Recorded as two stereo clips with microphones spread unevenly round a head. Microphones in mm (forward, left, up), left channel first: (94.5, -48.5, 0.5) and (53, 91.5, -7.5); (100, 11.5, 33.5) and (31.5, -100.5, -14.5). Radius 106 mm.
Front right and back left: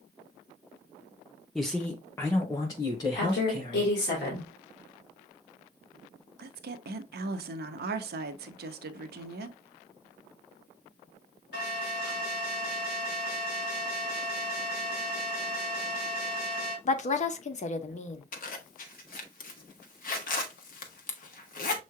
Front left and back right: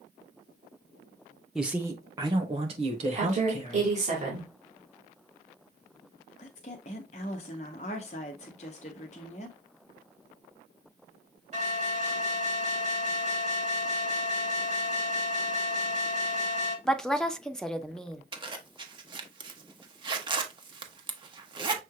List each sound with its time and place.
1.6 s a man speaking: 170° right, 0.5 m; by 3.9 s 145° right, 1.6 m
3.1 s a woman speaking: 95° right, 1.8 m
6.4 s a woman speaking: 100° left, 0.7 m
11.5 s an alarm: 110° right, 3.5 m
16.9 s a woman speaking: 35° right, 0.9 m
18.3 s a zipper: 60° right, 1.0 m